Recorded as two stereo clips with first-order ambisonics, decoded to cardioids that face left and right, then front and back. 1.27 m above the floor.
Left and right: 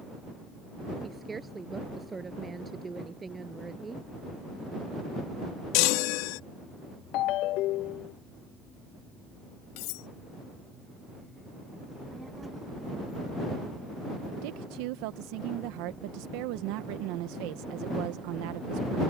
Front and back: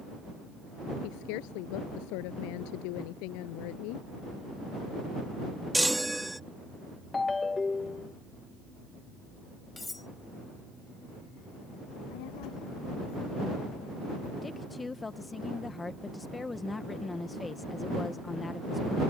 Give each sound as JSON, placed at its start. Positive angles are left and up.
{"t": 1.0, "sound": "a woman speaking", "azimuth_deg": -15}
{"t": 5.7, "sound": "a chime", "azimuth_deg": 95}
{"t": 7.1, "sound": "a ringtone", "azimuth_deg": 75}
{"t": 9.8, "sound": "cutlery clinking", "azimuth_deg": 80}
{"t": 11.9, "sound": "a child speaking", "azimuth_deg": -10}
{"t": 14.4, "sound": "a woman speaking", "azimuth_deg": -80}